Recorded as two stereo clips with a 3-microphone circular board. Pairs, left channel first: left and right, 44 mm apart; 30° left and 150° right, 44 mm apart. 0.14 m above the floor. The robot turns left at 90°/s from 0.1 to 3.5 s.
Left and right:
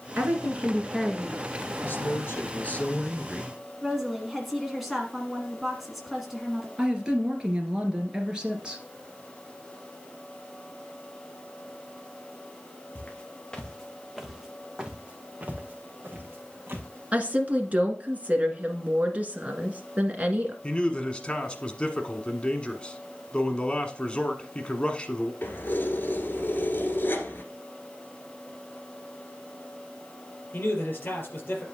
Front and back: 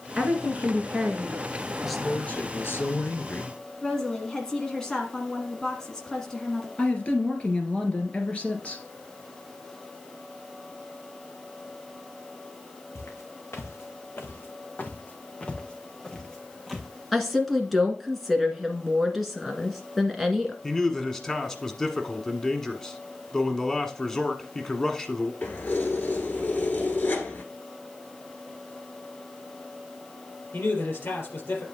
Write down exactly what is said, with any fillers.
Everything can be carried. Miss Lordship was so angry. Rosalie had seated herself on one of the boxes close to her mother. I have been working in London ever since. I simply don't consider him more dishonest than any other. He knew that his task was difficult and dangerous, though in the last resort he could rush to the... He knew that his task was difficult.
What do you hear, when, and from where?
0.2 s a woman speaking: 95° right, 1.6 m; by 1.5 s 150° left, 1.6 m
1.8 s a man speaking: 125° left, 2.0 m; by 3.6 s 25° right, 2.0 m
3.8 s a woman speaking: 15° right, 1.4 m
6.8 s a woman speaking: 25° right, 2 m
12.9 s footsteps: 25° left, 2 m; by 16.9 s 60° right, 2.5 m
17.1 s a woman speaking: 60° right, 1.5 m
20.6 s a man speaking: 80° left, 1.1 m
25.4 s keys jangling: 60° left, 1.6 m
30.5 s a man speaking: 45° left, 3.5 m